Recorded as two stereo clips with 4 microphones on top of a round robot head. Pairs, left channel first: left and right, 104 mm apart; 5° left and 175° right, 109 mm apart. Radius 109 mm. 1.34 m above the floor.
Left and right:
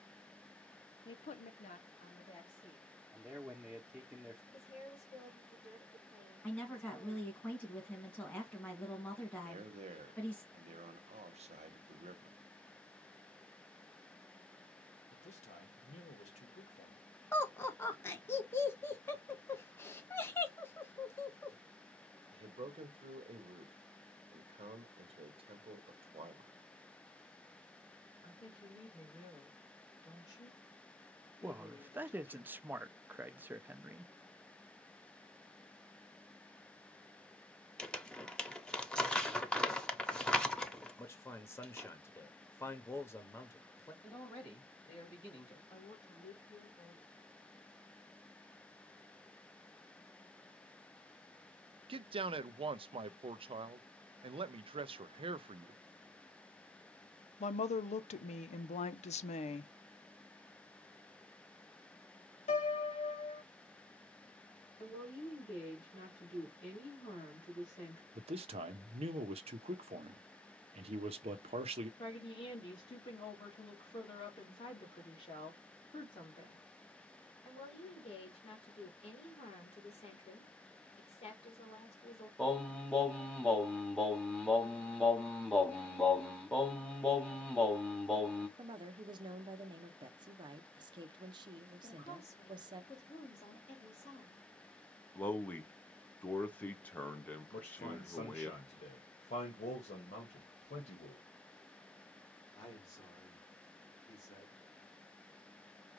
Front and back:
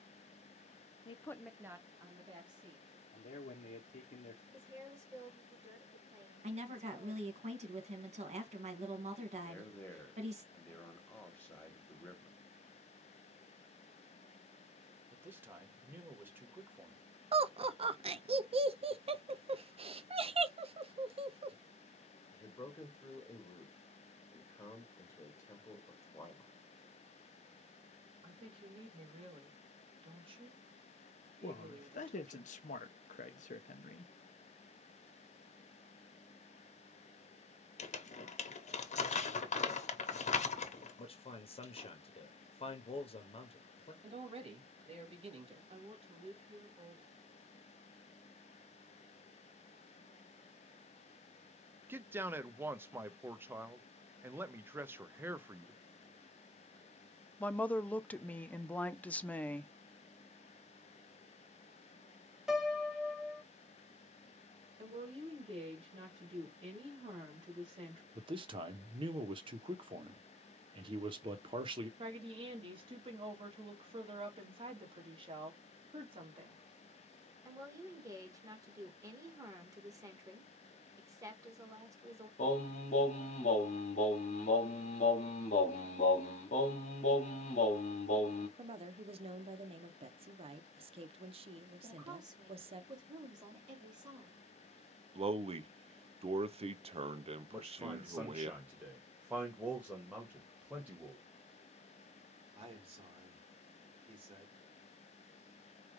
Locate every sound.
1.1 s a woman speaking: 40° left, 0.5 m; by 3.0 s 140° left, 2 m
3.1 s a man speaking: 5° right, 0.9 m
4.5 s a woman speaking: 120° left, 3.5 m
6.4 s a woman speaking: 165° left, 1.9 m
9.4 s a man speaking: 75° right, 1.1 m
15.1 s a man speaking: 110° left, 1.5 m
17.3 s laughter: 155° left, 0.7 m
22.3 s a man speaking: 65° right, 1.0 m
28.2 s a woman speaking: 145° left, 2 m
31.4 s a man speaking: 20° right, 0.5 m
37.8 s crumpling: 10° left, 1.0 m
41.0 s a man speaking: 25° left, 1.0 m
44.0 s a man speaking: 150° left, 3 m
45.7 s a woman speaking: 150° left, 1.1 m
51.9 s a man speaking: 110° right, 0.5 m
57.4 s a woman speaking: 80° left, 0.6 m
62.5 s a piano: 95° left, 0.8 m
64.8 s a woman speaking: 150° left, 2.5 m
68.2 s a man speaking: 125° right, 0.7 m
72.0 s a woman speaking: 145° left, 2.0 m
77.5 s a woman speaking: 125° left, 1.9 m
82.4 s singing: 10° left, 1.3 m
88.6 s a woman speaking: 140° right, 0.7 m
91.8 s a woman speaking: 130° left, 3 m
95.2 s a man speaking: 165° left, 0.7 m
97.5 s a man speaking: 105° left, 1.4 m
102.5 s a man speaking: 145° left, 1.9 m